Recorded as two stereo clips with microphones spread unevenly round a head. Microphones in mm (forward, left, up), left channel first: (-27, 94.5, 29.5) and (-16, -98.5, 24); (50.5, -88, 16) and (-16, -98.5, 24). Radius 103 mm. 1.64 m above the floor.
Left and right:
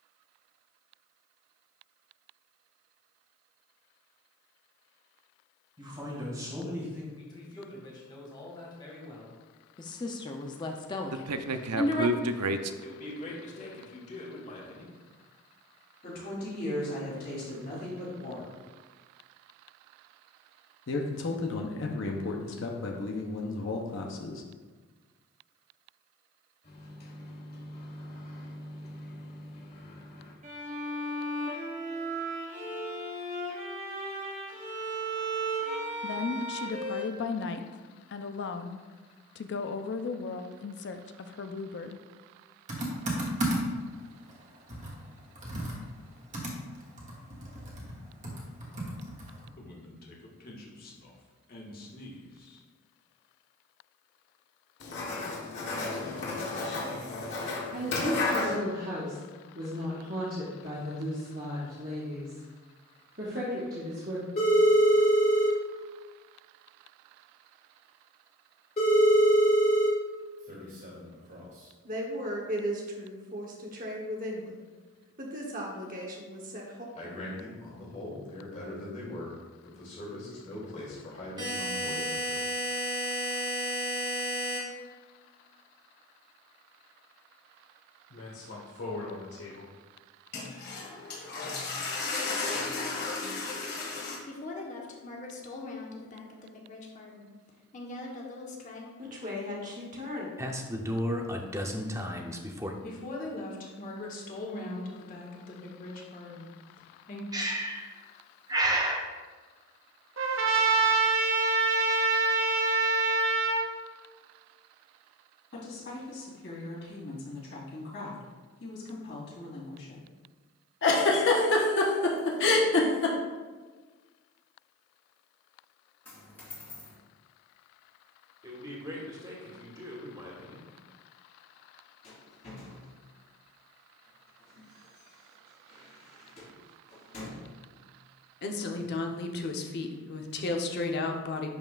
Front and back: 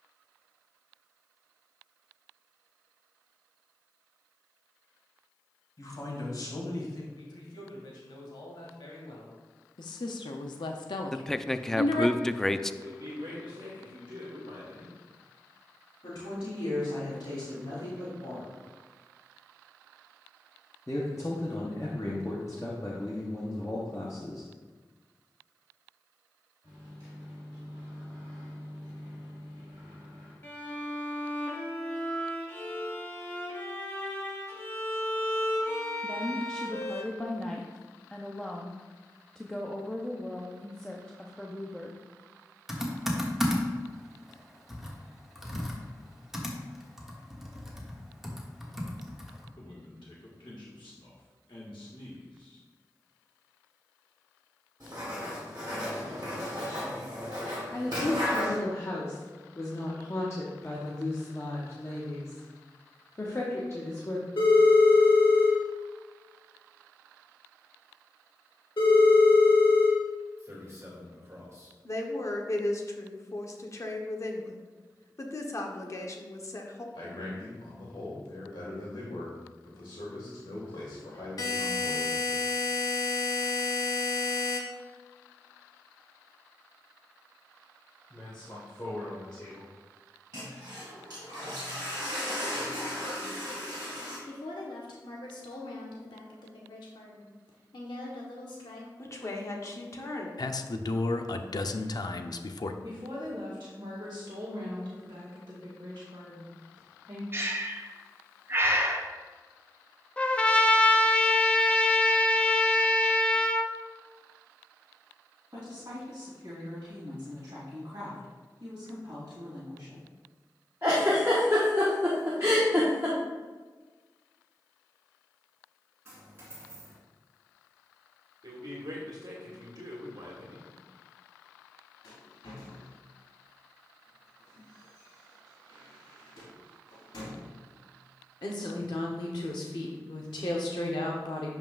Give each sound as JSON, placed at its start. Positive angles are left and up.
{"t": 5.8, "sound": "a man speaking", "azimuth_deg": -15, "distance_m": 3.0}
{"t": 7.1, "sound": "a man speaking", "azimuth_deg": 25, "distance_m": 1.9}
{"t": 9.8, "sound": "a woman speaking", "azimuth_deg": 25, "distance_m": 0.5}
{"t": 11.1, "sound": "a man speaking", "azimuth_deg": -75, "distance_m": 0.5}
{"t": 12.8, "sound": "a man speaking", "azimuth_deg": 145, "distance_m": 1.8}
{"t": 16.0, "sound": "a woman speaking", "azimuth_deg": 45, "distance_m": 3.5}
{"t": 20.9, "sound": "a man speaking", "azimuth_deg": 80, "distance_m": 0.7}
{"t": 26.6, "sound": "a microwave", "azimuth_deg": 135, "distance_m": 3.0}
{"t": 30.4, "sound": "a violin", "azimuth_deg": -40, "distance_m": 1.4}
{"t": 36.0, "sound": "a woman speaking", "azimuth_deg": 95, "distance_m": 0.5}
{"t": 42.7, "sound": "typing on a keyboard", "azimuth_deg": -100, "distance_m": 1.3}
{"t": 49.6, "sound": "a man speaking", "azimuth_deg": 45, "distance_m": 1.5}
{"t": 54.8, "sound": "writing", "azimuth_deg": 125, "distance_m": 1.8}
{"t": 57.7, "sound": "a woman speaking", "azimuth_deg": -40, "distance_m": 1.3}
{"t": 64.4, "sound": "a phone ringing", "azimuth_deg": 40, "distance_m": 2.5}
{"t": 70.4, "sound": "a man speaking", "azimuth_deg": -115, "distance_m": 2.5}
{"t": 71.8, "sound": "a woman speaking", "azimuth_deg": -35, "distance_m": 1.1}
{"t": 77.0, "sound": "a man speaking", "azimuth_deg": 35, "distance_m": 2.5}
{"t": 81.4, "sound": "a buzzer", "azimuth_deg": -15, "distance_m": 1.0}
{"t": 88.1, "sound": "a man speaking", "azimuth_deg": 70, "distance_m": 1.2}
{"t": 90.3, "sound": "a toilet flushing", "azimuth_deg": 130, "distance_m": 2.0}
{"t": 94.3, "sound": "a woman speaking", "azimuth_deg": 40, "distance_m": 1.2}
{"t": 99.0, "sound": "a woman speaking", "azimuth_deg": -30, "distance_m": 1.6}
{"t": 100.4, "sound": "a man speaking", "azimuth_deg": -10, "distance_m": 0.6}
{"t": 102.8, "sound": "a woman speaking", "azimuth_deg": 140, "distance_m": 1.7}
{"t": 107.3, "sound": "breathing", "azimuth_deg": -150, "distance_m": 0.6}
{"t": 110.2, "sound": "a trumpet", "azimuth_deg": -65, "distance_m": 0.6}
{"t": 115.5, "sound": "a woman speaking", "azimuth_deg": 120, "distance_m": 3.0}
{"t": 120.8, "sound": "a giggle", "azimuth_deg": 115, "distance_m": 1.1}
{"t": 126.0, "sound": "a dropped coin", "azimuth_deg": 170, "distance_m": 2.0}
{"t": 128.4, "sound": "a man speaking", "azimuth_deg": -155, "distance_m": 1.8}
{"t": 132.0, "sound": "a rattle", "azimuth_deg": 35, "distance_m": 3.0}
{"t": 138.4, "sound": "a woman speaking", "azimuth_deg": 50, "distance_m": 0.8}